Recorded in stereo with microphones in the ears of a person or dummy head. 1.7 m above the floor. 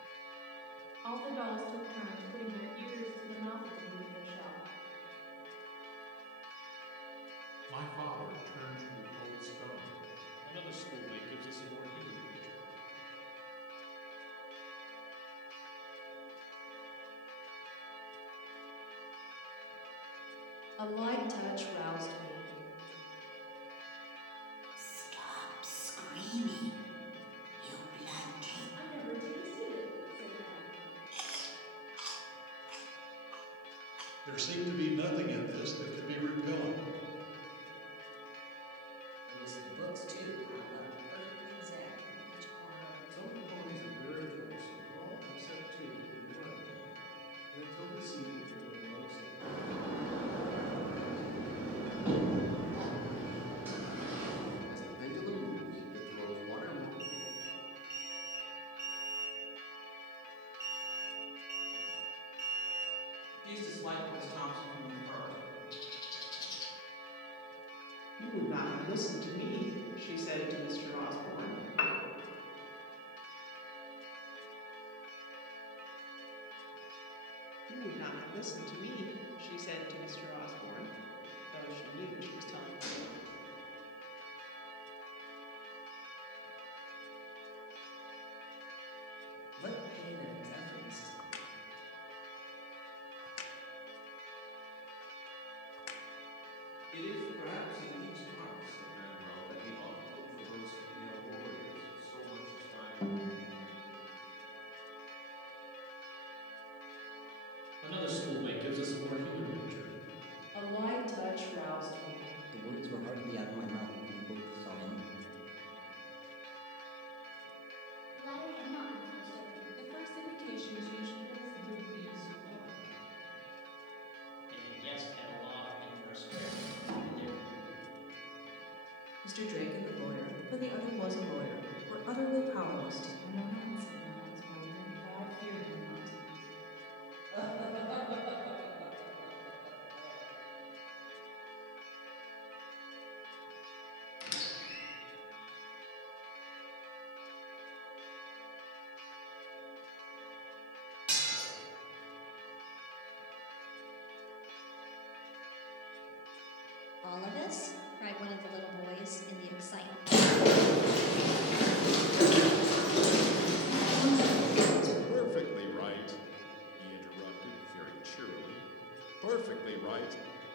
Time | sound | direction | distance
1.0 | a woman speaking | 10° right (ahead or behind) | 1.3 m
7.7 | a man speaking | 55° right (ahead or behind) | 0.8 m
10.4 | a man speaking | 50° left (ahead or behind) | 0.9 m
20.8 | a woman speaking | 85° left | 0.9 m
24.8 | whispering | 10° right (ahead or behind) | 1.5 m
28.8 | a woman speaking | 10° left (ahead or behind) | 2 m
31.1 | chewing | 5° right (ahead or behind) | 0.5 m
34.2 | a man speaking | 65° right (ahead or behind) | 1.5 m
39.3 | a man speaking | 60° right (ahead or behind) | 1.7 m
43.1 | a man speaking | 85° left | 1.5 m
49.4 | a door slam | 10° right (ahead or behind) | 2 m
54.7 | a man speaking | 80° left | 1.1 m
57.0 | an alarm | 15° right (ahead or behind) | 1.5 m
63.4 | a woman speaking | 80° left | 2.5 m
65.7 | a bird | 25° left (ahead or behind) | 1.5 m
68.2 | a woman speaking | 55° left (ahead or behind) | 1.7 m
71.8 | a piano | 70° left (ahead or behind) | 0.7 m
77.7 | a woman speaking | 45° left (ahead or behind) | 0.8 m
82.8 | a gunshot | 90° left | 2.5 m
89.6 | a man speaking | 55° left (ahead or behind) | 0.9 m
91.2 | a crack | 80° left | 0.5 m
96.9 | a man speaking | 60° left (ahead or behind) | 1.8 m
103.0 | a guitar | 25° left (ahead or behind) | 0.7 m
107.8 | a man speaking | 45° right (ahead or behind) | 1.9 m
110.5 | a woman speaking | 55° left (ahead or behind) | 1.9 m
112.5 | a man speaking | 15° right (ahead or behind) | 0.9 m
118.2 | a woman speaking | 70° left (ahead or behind) | 0.9 m
119.8 | a woman speaking | 20° left (ahead or behind) | 1.3 m
121.2 | a woman speaking | 50° right (ahead or behind) | 1.8 m
124.5 | a man speaking | 40° left (ahead or behind) | 1.9 m
126.3 | a drawer | 55° right (ahead or behind) | 1.4 m
129.2 | a woman speaking | 65° left (ahead or behind) | 0.8 m
133.2 | a woman speaking | 60° left (ahead or behind) | 1.7 m
137.3 | laughter | 40° right (ahead or behind) | 1.4 m
144.2 | a squeak | 60° left (ahead or behind) | 1.1 m
151.1 | dishes clattering | 10° right (ahead or behind) | 2.5 m
157.0 | a woman speaking | 40° left (ahead or behind) | 0.8 m
160.1 | a rattle | 35° left (ahead or behind) | 1.7 m
163.7 | a woman speaking | 75° left (ahead or behind) | 1.8 m
165.1 | a man speaking | 70° left (ahead or behind) | 0.5 m